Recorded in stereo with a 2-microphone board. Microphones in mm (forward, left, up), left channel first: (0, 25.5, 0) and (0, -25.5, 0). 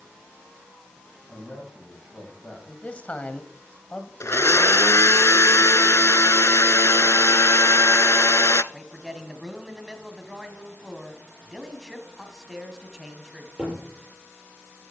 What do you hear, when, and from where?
1.3 s a man speaking: 10° left (ahead or behind), 8.5 m
2.7 s a man speaking: 25° left (ahead or behind), 1.3 m
4.2 s a blender: 75° left (ahead or behind), 0.6 m
8.7 s a man speaking: 10° right (ahead or behind), 2.5 m
13.6 s a cupboard door: 15° right (ahead or behind), 5 m